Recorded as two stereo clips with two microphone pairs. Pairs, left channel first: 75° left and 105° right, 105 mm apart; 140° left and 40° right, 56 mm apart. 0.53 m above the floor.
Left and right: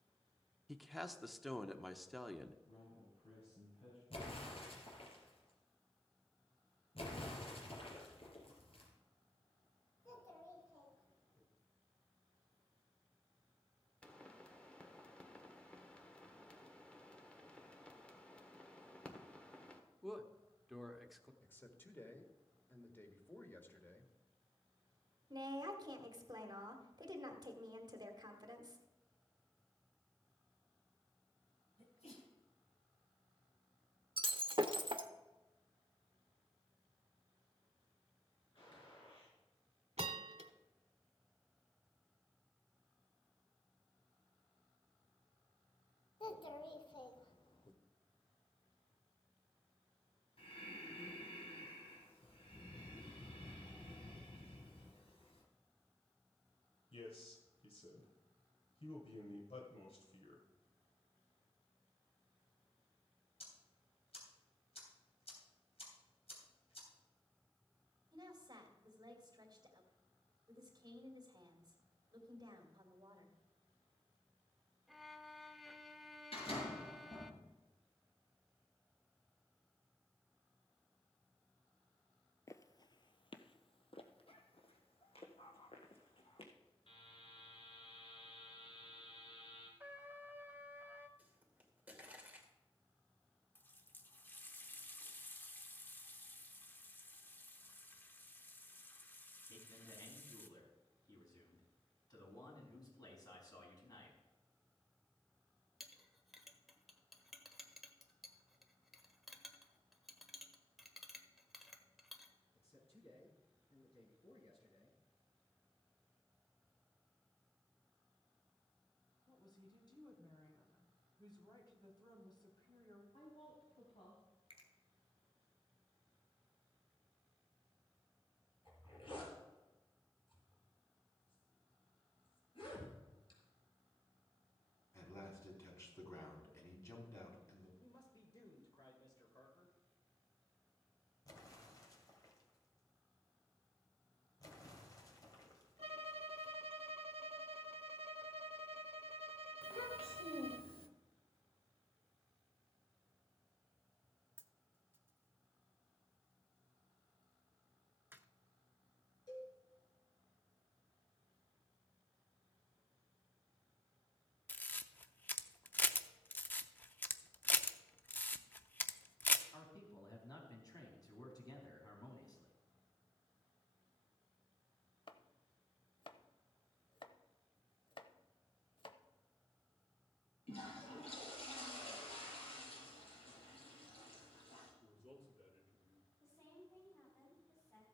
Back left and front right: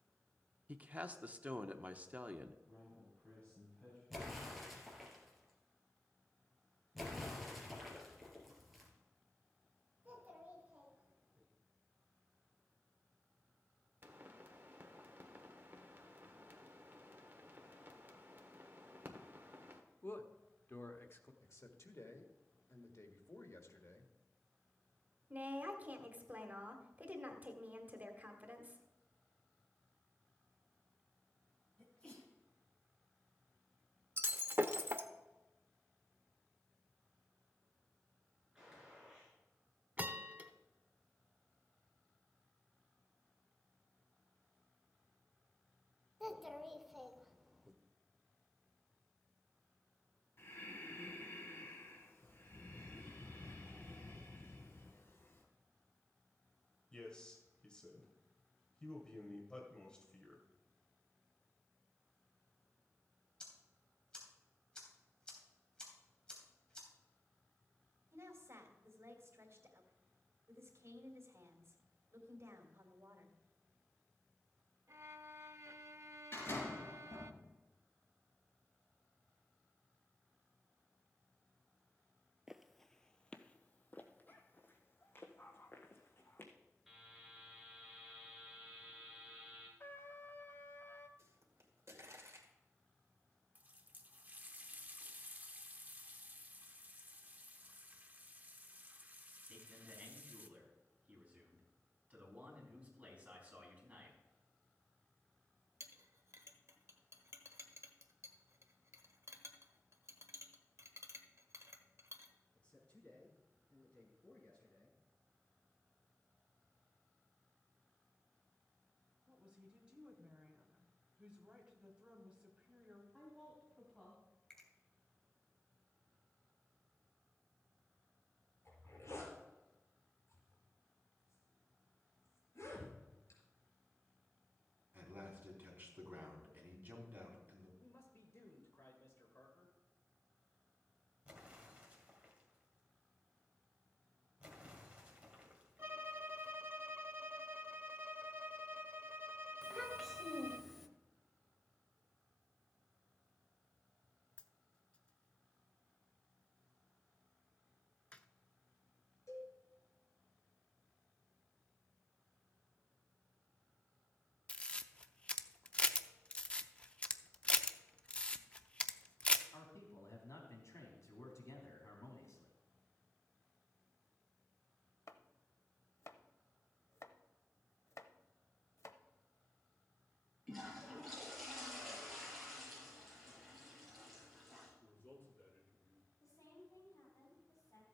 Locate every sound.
0.7 s a man speaking: 15° right, 0.7 m
2.6 s a man speaking: 75° left, 4.5 m
4.1 s an explosion: 50° left, 3.5 m
10.0 s a child speaking: 20° left, 5 m
14.0 s a pop: straight ahead, 1.4 m
20.0 s a man speaking: 170° left, 1.1 m
21.4 s a man speaking: 145° left, 1.5 m
25.3 s a woman speaking: 80° right, 1.6 m
31.8 s a sneeze: 70° left, 6.5 m
34.2 s breaking glass: 75° right, 0.8 m
38.5 s a gunshot: 45° left, 7 m
40.0 s a bell: 95° right, 1.0 m
46.2 s a child speaking: 50° left, 1.2 m
50.4 s breathing: 100° left, 3 m
56.9 s a man speaking: 70° left, 1.9 m
63.4 s ticking: 70° left, 3.5 m
68.1 s a woman speaking: 55° right, 2.5 m
74.9 s a violin: 15° right, 0.6 m
76.3 s a door slam: 95° left, 6 m
82.5 s footsteps: 40° left, 0.6 m; by 86.5 s 100° left, 2.5 m
86.9 s a buzzer: 50° left, 2.5 m
89.8 s a trumpet: 175° right, 0.8 m
91.2 s a pop: 30° right, 2 m
93.5 s a running tap: 10° left, 0.9 m
99.5 s a man speaking: 25° left, 4.5 m
105.8 s a clink: 15° right, 1.3 m
112.5 s a man speaking: 75° left, 5.5 m
119.3 s a woman speaking: 35° left, 3.5 m
123.1 s a woman speaking: 65° left, 3.5 m
124.5 s a finger snap: 65° left, 2 m
128.7 s a zipper: 110° left, 5.5 m
134.9 s a man speaking: 15° left, 4 m
137.8 s a man speaking: 120° left, 2 m
141.2 s an explosion: 25° left, 2.5 m
145.8 s a violin: 85° right, 0.6 m
149.6 s a child speaking: 50° left, 1.7 m
154.4 s a dropped coin: 160° right, 0.6 m
159.3 s a cowbell: 125° left, 4 m
164.5 s a camera shutter: 120° left, 0.6 m
169.5 s a man speaking: 125° left, 4 m
175.1 s chopping: 115° left, 0.7 m
180.5 s a toilet flushing: 55° left, 5.5 m
184.8 s a man speaking: 90° left, 7 m
186.2 s a woman speaking: 135° left, 3.5 m